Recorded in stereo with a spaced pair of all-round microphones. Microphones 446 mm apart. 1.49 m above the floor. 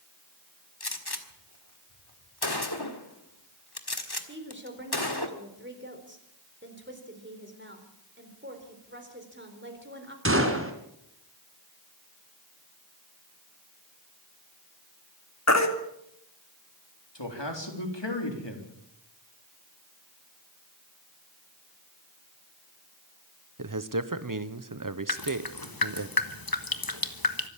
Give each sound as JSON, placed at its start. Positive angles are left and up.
{"t": 0.8, "sound": "a gunshot", "side_deg": 60, "distance_m": 1.9}
{"t": 4.3, "sound": "a woman speaking", "side_deg": -25, "distance_m": 4.0}
{"t": 10.2, "sound": "a gunshot", "side_deg": -30, "distance_m": 2.5}
{"t": 15.5, "sound": "a baby crying", "side_deg": 35, "distance_m": 2.0}
{"t": 17.1, "sound": "a man speaking", "side_deg": 70, "distance_m": 4.0}
{"t": 23.6, "sound": "a man speaking", "side_deg": -45, "distance_m": 1.0}
{"t": 25.1, "sound": "dripping", "side_deg": 50, "distance_m": 1.4}